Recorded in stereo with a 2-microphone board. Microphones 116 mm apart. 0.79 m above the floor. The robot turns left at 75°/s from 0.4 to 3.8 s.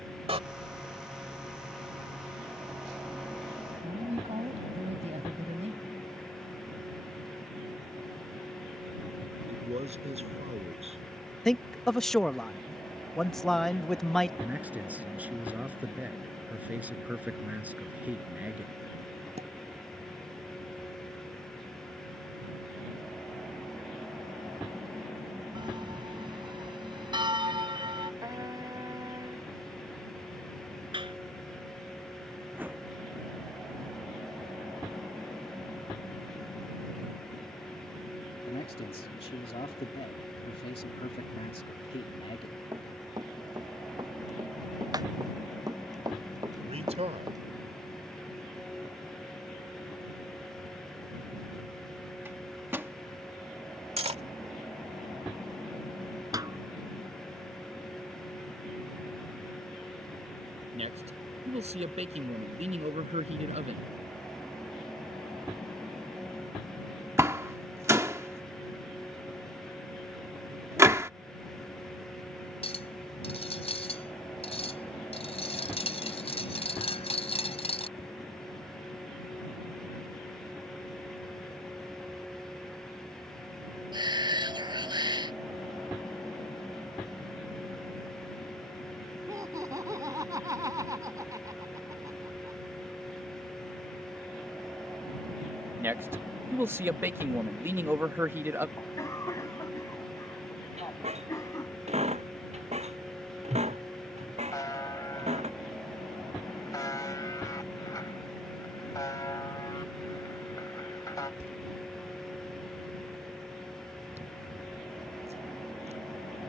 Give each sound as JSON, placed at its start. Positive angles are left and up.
{"t": 0.3, "sound": "a door slam", "side_deg": -65}
{"t": 3.8, "sound": "a woman speaking", "side_deg": -80}
{"t": 9.5, "sound": "a man speaking", "side_deg": -75}
{"t": 11.4, "sound": "a man speaking", "side_deg": 5}
{"t": 14.4, "sound": "a man speaking", "side_deg": -15}
{"t": 19.4, "sound": "a pop", "side_deg": -85}
{"t": 25.6, "sound": "a bell", "side_deg": -45}
{"t": 28.2, "sound": "a trumpet", "side_deg": -35}
{"t": 30.9, "sound": "a clap", "side_deg": -50}
{"t": 32.5, "sound": "a whoosh", "side_deg": -15}
{"t": 38.5, "sound": "a man speaking", "side_deg": 60}
{"t": 42.7, "sound": "running footsteps", "side_deg": -35}
{"t": 46.6, "sound": "a man speaking", "side_deg": -75}
{"t": 52.2, "sound": "a microwave", "side_deg": -20}
{"t": 54.0, "sound": "cutlery clinking", "side_deg": -75}
{"t": 56.3, "sound": "a snare drum", "side_deg": -35}
{"t": 60.7, "sound": "a man speaking", "side_deg": -75}
{"t": 67.2, "sound": "a door slam", "side_deg": -25}
{"t": 72.6, "sound": "a clink", "side_deg": 65}
{"t": 78.0, "sound": "tapping", "side_deg": -85}
{"t": 83.9, "sound": "a shout", "side_deg": -40}
{"t": 89.3, "sound": "laughter", "side_deg": -30}
{"t": 95.8, "sound": "a man speaking", "side_deg": -20}
{"t": 98.8, "sound": "a cough", "side_deg": 30}
{"t": 100.8, "sound": "a squeak", "side_deg": -80}
{"t": 104.5, "sound": "a buzzer", "side_deg": 35}
{"t": 111.4, "sound": "a door slam", "side_deg": -65}
{"t": 113.9, "sound": "chewing", "side_deg": -75}